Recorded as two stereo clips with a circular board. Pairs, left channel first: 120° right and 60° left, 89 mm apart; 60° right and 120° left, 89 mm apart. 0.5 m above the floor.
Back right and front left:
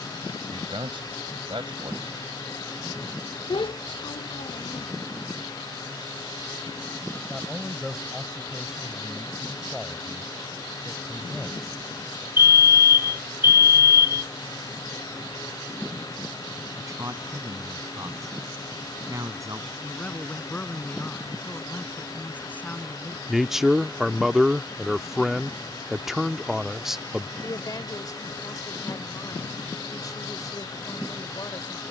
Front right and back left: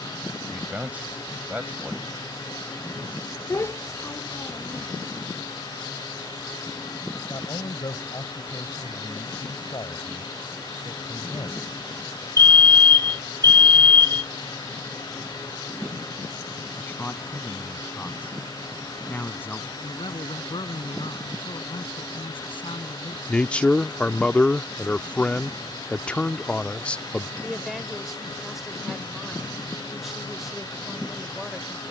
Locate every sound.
0.5 s a man speaking: 50° left
3.5 s a child speaking: 115° right
7.3 s a man speaking: 30° right
12.4 s a fire alarm: 110° left
16.8 s a man speaking: 10° left
19.8 s a man speaking: 50° right
23.3 s a man speaking: 15° right
27.4 s a woman speaking: 155° right